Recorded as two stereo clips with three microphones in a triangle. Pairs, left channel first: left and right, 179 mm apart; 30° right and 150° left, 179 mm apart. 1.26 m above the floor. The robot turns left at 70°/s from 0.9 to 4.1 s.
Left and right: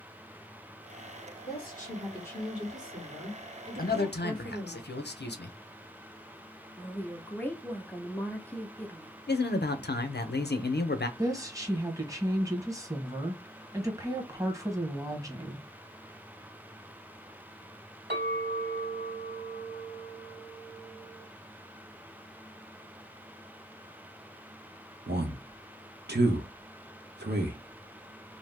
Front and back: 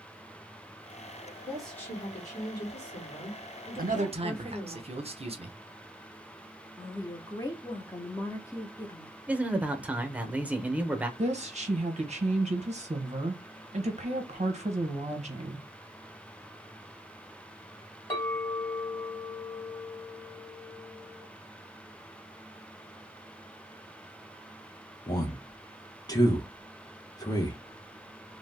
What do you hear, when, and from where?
1.5 s a woman speaking: 70° left, 1.4 m; by 4.8 s 115° right, 1.4 m
3.8 s a man speaking: 120° left, 0.6 m; by 5.6 s 100° left, 0.6 m
6.8 s a woman speaking: 20° left, 0.5 m
9.3 s a man speaking: 70° left, 0.5 m
11.2 s a woman speaking: 160° right, 0.9 m
18.1 s a clink: 100° right, 1.8 m
25.1 s a man speaking: 100° right, 0.8 m